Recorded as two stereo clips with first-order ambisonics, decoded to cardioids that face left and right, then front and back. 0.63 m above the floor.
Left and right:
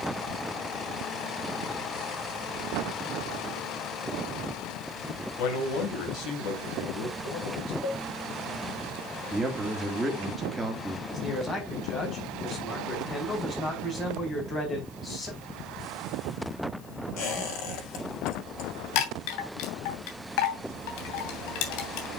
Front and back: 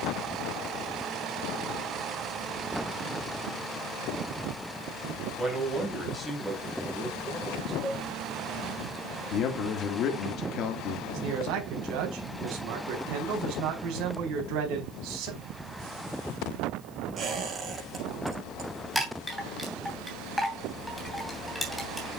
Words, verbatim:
Why, no wonder, it seemed like it would look forward. The Emperor had written to Count the... As near as I can judge, Miss Margaret Kendall does not resemble your dreaded...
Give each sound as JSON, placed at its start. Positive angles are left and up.
{"t": 5.4, "sound": "a man speaking", "azimuth_deg": 90, "distance_m": 3.5}
{"t": 7.8, "sound": "a cowbell", "azimuth_deg": 75, "distance_m": 3.0}
{"t": 9.3, "sound": "a man speaking", "azimuth_deg": -5, "distance_m": 1.6}
{"t": 11.1, "sound": "a man speaking", "azimuth_deg": 155, "distance_m": 4.5}
{"t": 17.2, "sound": "a squeak", "azimuth_deg": 115, "distance_m": 6.5}
{"t": 18.9, "sound": "a chime", "azimuth_deg": 90, "distance_m": 3.0}